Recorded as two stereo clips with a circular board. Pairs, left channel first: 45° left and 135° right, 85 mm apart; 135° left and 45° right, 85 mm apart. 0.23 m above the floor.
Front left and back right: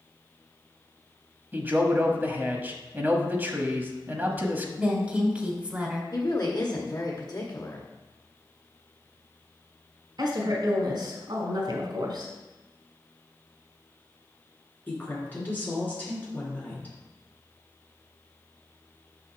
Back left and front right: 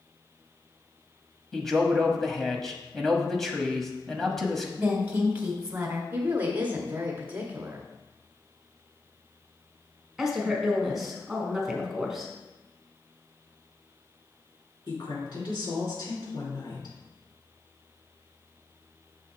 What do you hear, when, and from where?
1.5 s a man speaking: 145° right, 1.1 m
4.8 s a woman speaking: 80° right, 1.4 m
6.1 s a woman speaking: 15° left, 1.5 m
10.2 s a woman speaking: 130° right, 1.7 m
14.9 s a woman speaking: 110° left, 3.5 m